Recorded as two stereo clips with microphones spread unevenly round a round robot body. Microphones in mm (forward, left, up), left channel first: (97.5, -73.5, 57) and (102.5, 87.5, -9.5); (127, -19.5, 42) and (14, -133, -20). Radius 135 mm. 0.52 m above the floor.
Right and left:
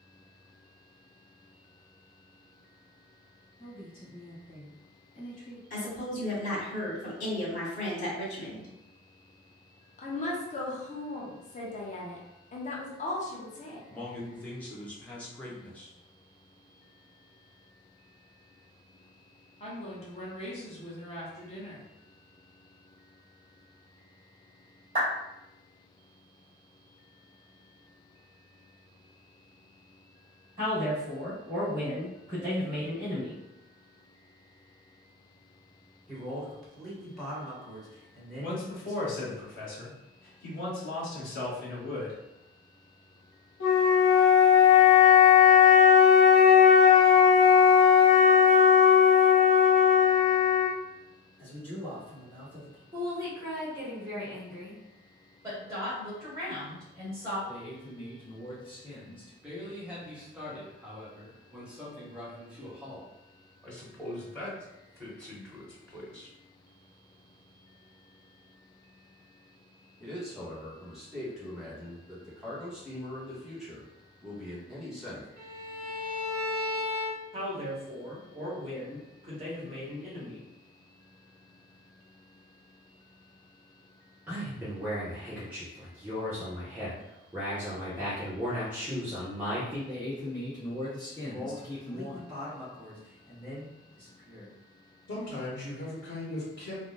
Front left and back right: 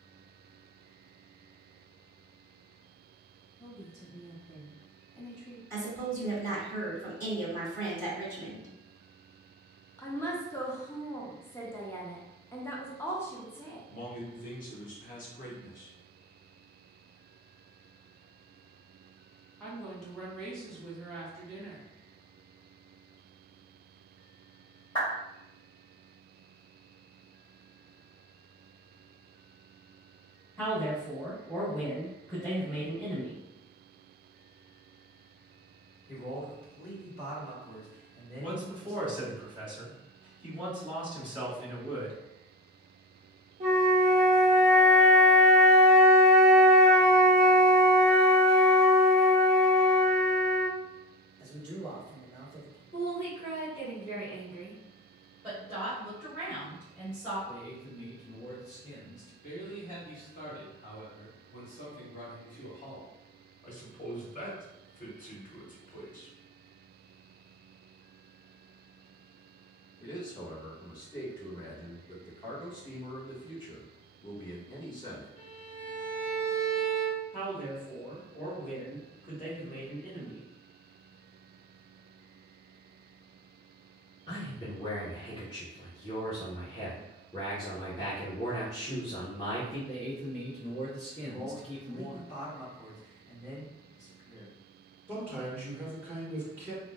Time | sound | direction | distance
3.6 | a woman speaking | 145° right | 1.6 m
5.7 | a woman speaking | 45° right | 1.8 m
10.0 | a woman speaking | 70° right | 0.8 m
13.9 | a man speaking | 30° left | 0.7 m
19.6 | a woman speaking | 150° right | 0.8 m
24.9 | a clap | 125° left | 1.9 m
30.6 | a man speaking | 140° left | 2.0 m
36.1 | a man speaking | 20° left | 1.9 m
38.4 | a man speaking | 80° right | 1.5 m
43.6 | a flute | 110° right | 0.8 m
51.4 | a man speaking | 160° left | 1.5 m
52.9 | a woman speaking | 120° left | 1.1 m
55.4 | a woman speaking | 150° left | 1.8 m
57.5 | a man speaking | 20° right | 1.1 m
59.4 | a man speaking | 80° left | 1.1 m
63.6 | a man speaking | straight ahead | 1.8 m
70.0 | a man speaking | 130° left | 1.0 m
75.4 | a violin | 40° left | 1.4 m
77.3 | a man speaking | 110° left | 1.2 m
84.3 | a man speaking | 130° left | 0.8 m
89.9 | a man speaking | 10° right | 1.4 m
91.2 | a man speaking | 135° left | 1.3 m
95.1 | a man speaking | 80° right | 1.2 m